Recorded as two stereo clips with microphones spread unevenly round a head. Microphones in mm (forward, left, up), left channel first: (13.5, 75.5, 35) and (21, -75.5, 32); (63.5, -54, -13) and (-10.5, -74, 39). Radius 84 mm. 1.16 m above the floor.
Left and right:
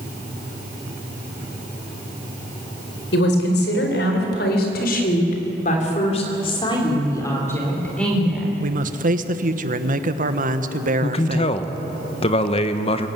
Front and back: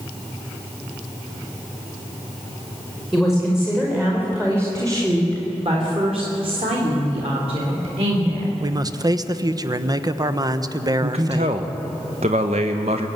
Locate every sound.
3.1 s a woman speaking: 105° left, 4.5 m; by 8.5 s straight behind, 3.5 m
8.6 s a man speaking: 110° right, 1.2 m
11.0 s a man speaking: 145° left, 1.1 m